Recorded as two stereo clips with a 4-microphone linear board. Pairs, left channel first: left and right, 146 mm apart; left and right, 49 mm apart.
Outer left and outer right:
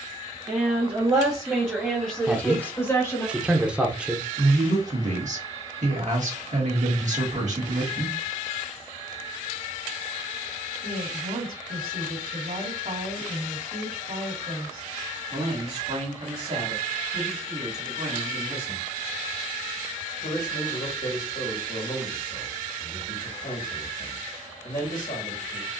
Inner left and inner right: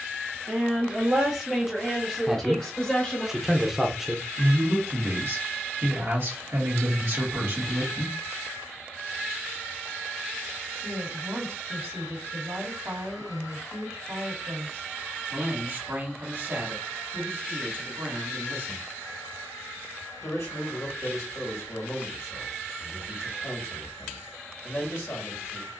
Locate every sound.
0.5 s a woman speaking: 45° right (ahead or behind), 1.0 m; by 3.3 s 25° left (ahead or behind), 1.3 m
2.3 s a man speaking: 10° right (ahead or behind), 0.7 m
4.4 s a woman speaking: 55° right (ahead or behind), 1.9 m
10.8 s a woman speaking: 75° right (ahead or behind), 2 m
15.3 s a man speaking: 50° right (ahead or behind), 2.5 m
20.2 s a man speaking: 65° left (ahead or behind), 2 m